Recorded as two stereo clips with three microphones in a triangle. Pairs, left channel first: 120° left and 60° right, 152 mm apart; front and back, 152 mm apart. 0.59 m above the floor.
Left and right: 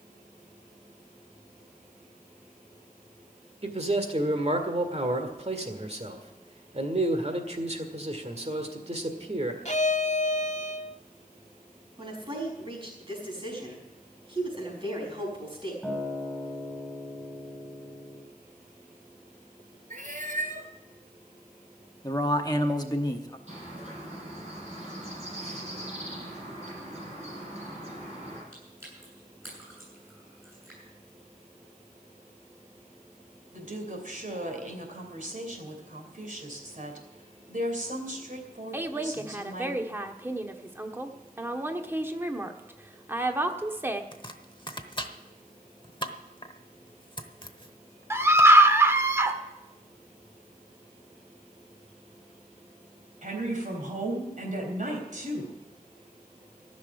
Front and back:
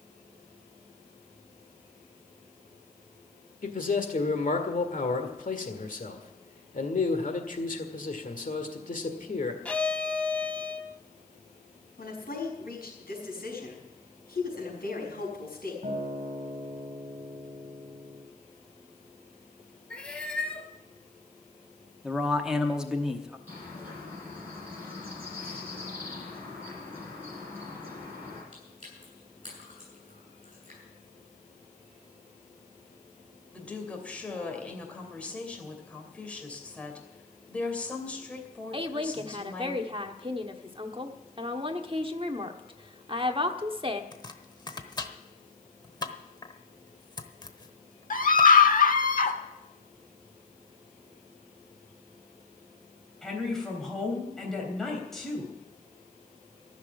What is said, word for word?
She possessed a remarkable power of placing herself, and knew how to choose her position so as to disappear. When a slave reached this decision, he was in a very hopeful state. The raw animals beneath. The Duke of Shi, in a conversation with Confucius, said, "There are some straightforward." Abe Lincoln had a very high opinion of his uncle, and on one occasion remarked, "I have often said..." Henry from home, and at night, too.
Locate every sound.
3.6 s a man speaking: 20° right, 1.9 m
9.7 s a violin: 80° left, 0.9 m
12.0 s a woman speaking: 5° right, 5.5 m
15.8 s a guitar: 145° right, 4 m
19.9 s a cat meowing: 85° right, 1.6 m
22.0 s a man speaking: 100° left, 1.0 m
23.5 s a bird: 100° right, 9.5 m
28.5 s chewing: 135° right, 8 m
33.5 s a woman speaking: 80° right, 3 m
38.7 s a woman speaking: 130° right, 1.2 m
44.1 s chopping: 60° left, 1.0 m
48.1 s a scream: 15° left, 1.3 m
53.2 s a woman speaking: 85° right, 3 m